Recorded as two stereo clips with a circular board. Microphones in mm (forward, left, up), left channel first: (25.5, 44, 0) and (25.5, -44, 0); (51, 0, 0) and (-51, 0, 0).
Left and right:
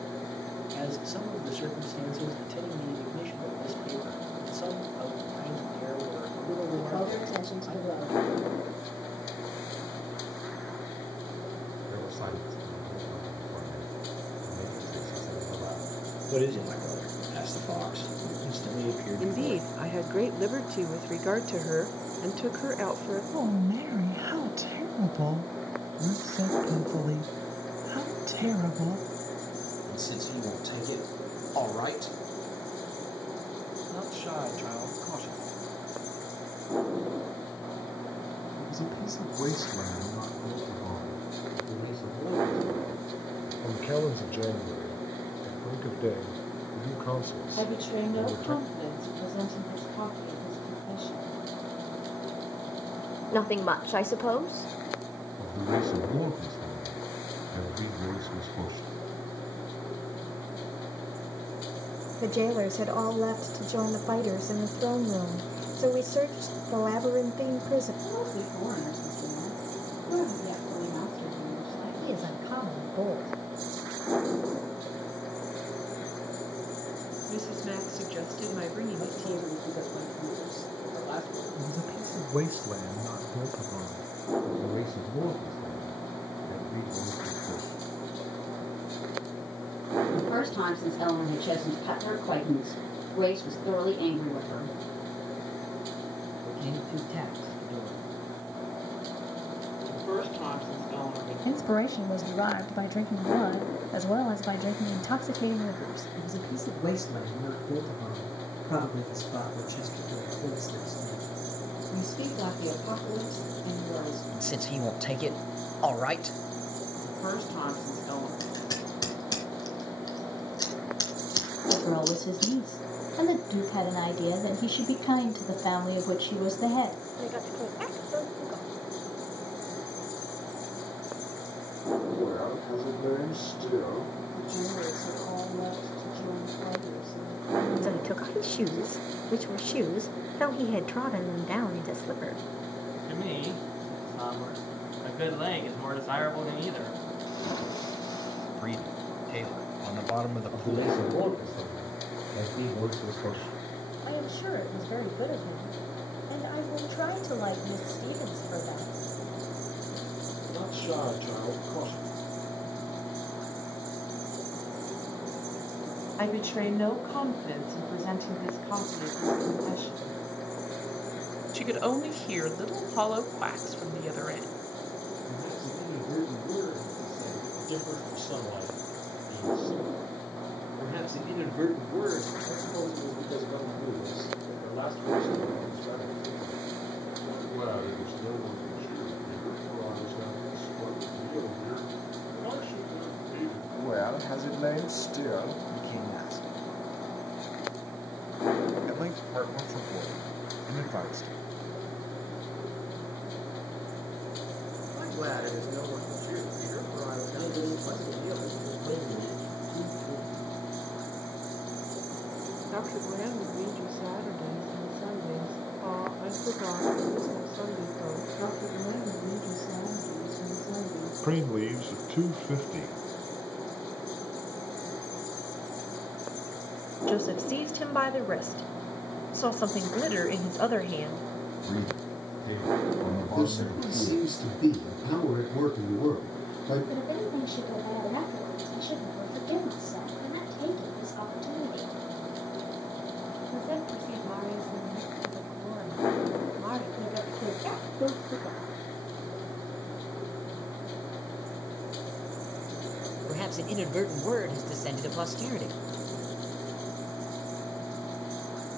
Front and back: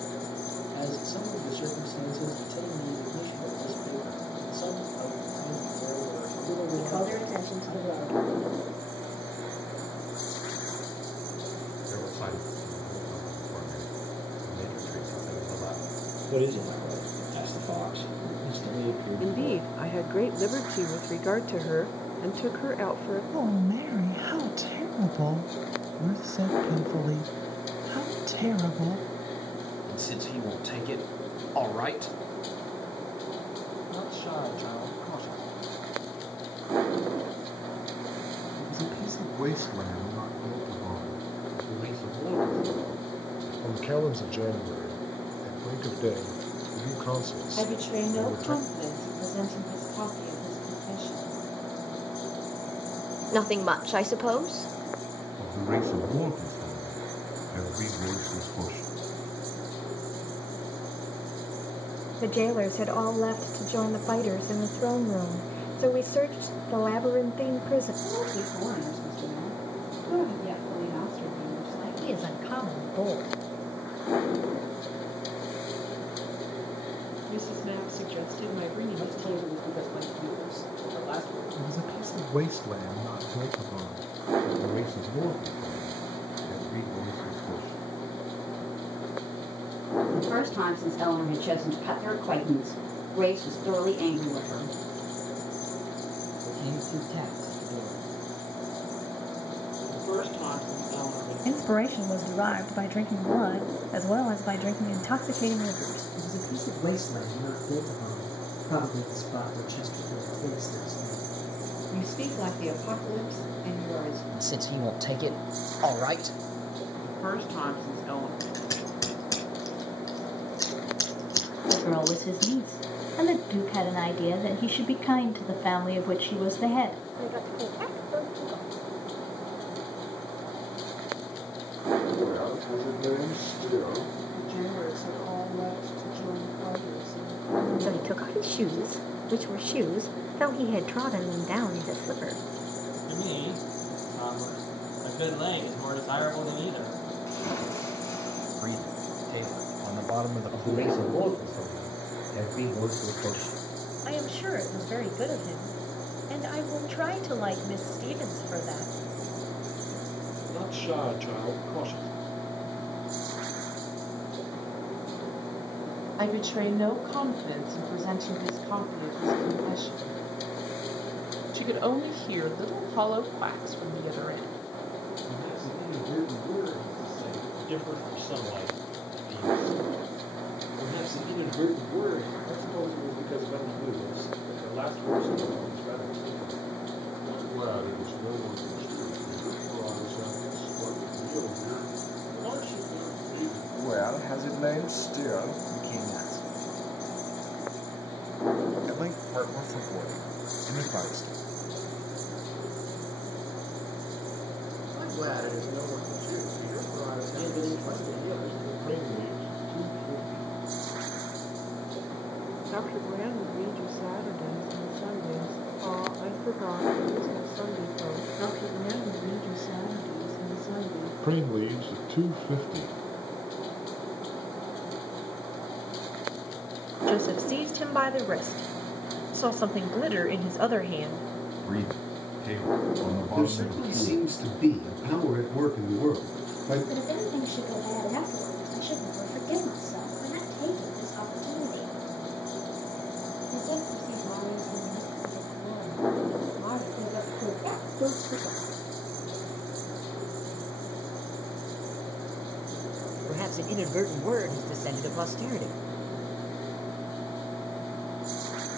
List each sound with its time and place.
0.7 s a man speaking: 10° right, 2.5 m
6.8 s a woman speaking: 110° left, 6 m
11.9 s a man speaking: 60° right, 1.7 m
16.3 s a man speaking: 175° right, 5 m
19.2 s a woman speaking: 30° right, 0.9 m
23.3 s a woman speaking: 130° right, 1.4 m
29.9 s a man speaking: 75° left, 3 m
33.9 s a man speaking: 5° right, 2.0 m
38.6 s a man speaking: 120° left, 2.5 m
41.5 s a man speaking: 80° left, 4 m
43.6 s a man speaking: 70° left, 1.2 m
47.6 s a woman speaking: 80° left, 8.5 m
53.3 s a woman speaking: 110° left, 1.2 m
55.4 s a man speaking: 120° right, 2.5 m
62.2 s a woman speaking: 60° right, 1.2 m
68.0 s a woman speaking: 85° left, 9 m
72.0 s a woman speaking: 75° right, 1.2 m
77.3 s a woman speaking: 175° right, 4.5 m
79.0 s a man speaking: 90° left, 9 m
81.6 s a man speaking: 140° right, 1.4 m
84.5 s a man speaking: 60° left, 2.5 m
90.1 s a woman speaking: 115° left, 8.5 m
96.4 s a man speaking: 165° right, 2.5 m
99.8 s a woman speaking: 15° left, 6 m
101.5 s a woman speaking: 60° left, 2 m
106.2 s a man speaking: 45° left, 5 m
111.9 s a woman speaking: 75° left, 7 m
114.3 s a man speaking: 165° left, 1.2 m
117.0 s a woman speaking: 70° left, 3.5 m
118.4 s scissors: 55° left, 3.5 m
121.7 s a woman speaking: 70° left, 3 m
127.2 s a woman speaking: 165° right, 1.2 m
132.1 s a man speaking: 110° left, 7.5 m
134.3 s a woman speaking: 100° left, 9.5 m
137.8 s a woman speaking: 135° left, 1.2 m
143.1 s a man speaking: 15° left, 2.5 m
147.3 s a splash: 60° left, 4 m
148.6 s a man speaking: 165° left, 2.0 m
150.5 s a man speaking: 70° left, 8.5 m
154.1 s a woman speaking: 100° left, 2 m
160.5 s a man speaking: 90° left, 6.5 m
166.2 s a woman speaking: 145° left, 3 m
171.5 s a woman speaking: straight behind, 1.4 m
175.3 s a man speaking: 55° left, 4.5 m
177.6 s a man speaking: 110° left, 7 m
180.8 s a man speaking: 155° right, 5 m
182.4 s a man speaking: 115° left, 6.5 m
187.3 s a man speaking: 150° left, 8 m
193.8 s a man speaking: 55° left, 2.5 m
198.9 s a man speaking: 135° right, 1.5 m
205.0 s a man speaking: 145° right, 3.5 m
207.4 s a man speaking: 100° left, 9 m
208.8 s a man speaking: 100° left, 9 m
212.7 s a woman speaking: 135° right, 1.1 m
218.4 s a woman speaking: 80° left, 4.5 m
221.2 s a man speaking: 165° right, 2.5 m
227.1 s a woman speaking: 130° left, 1.7 m
231.6 s a man speaking: 110° left, 2 m
233.3 s a man speaking: 110° left, 8.5 m
236.9 s a woman speaking: 60° left, 7.5 m
243.5 s a woman speaking: 15° right, 2.5 m
247.0 s a woman speaking: 165° left, 6 m
253.3 s a man speaking: straight behind, 0.9 m